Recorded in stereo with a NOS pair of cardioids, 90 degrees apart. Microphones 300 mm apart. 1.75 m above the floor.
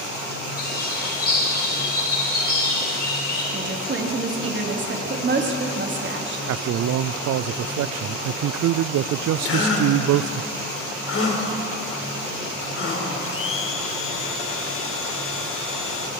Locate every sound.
0.6 s a bird: 30° left, 10 m
3.5 s a woman speaking: 40° right, 4 m
6.5 s a man speaking: 60° right, 0.6 m
9.4 s a gasp: 45° left, 4.5 m
13.2 s a blender: 45° left, 2.0 m